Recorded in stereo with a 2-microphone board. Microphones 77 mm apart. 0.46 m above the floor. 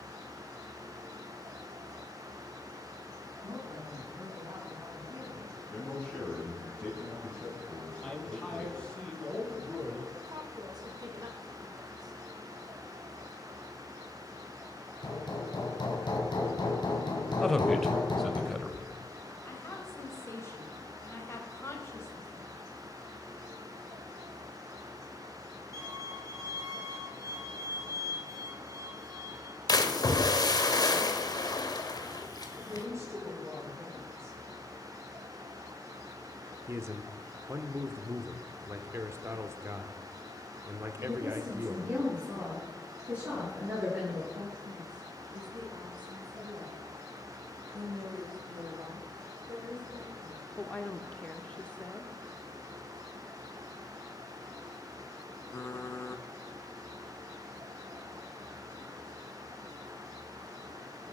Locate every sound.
3.4 s a man speaking: 50° right (ahead or behind), 5 m
5.7 s a man speaking: 20° left (ahead or behind), 3.5 m
8.0 s a man speaking: 10° left (ahead or behind), 4 m
10.2 s a woman speaking: 50° right (ahead or behind), 1.4 m
15.0 s hammering: 70° left (ahead or behind), 3 m
17.4 s a man speaking: 5° left (ahead or behind), 1.8 m
19.4 s a woman speaking: 35° left (ahead or behind), 3 m
25.7 s a violin: 45° right (ahead or behind), 5 m
29.7 s a splash: 55° left (ahead or behind), 1.6 m
32.6 s a woman speaking: 35° right (ahead or behind), 9 m
36.7 s a man speaking: 35° right (ahead or behind), 1.0 m
41.0 s a woman speaking: 20° right (ahead or behind), 7.5 m
44.3 s a woman speaking: 65° right (ahead or behind), 3 m
50.6 s a woman speaking: 15° left (ahead or behind), 0.9 m
55.5 s typing on a keyboard: 30° left (ahead or behind), 1.2 m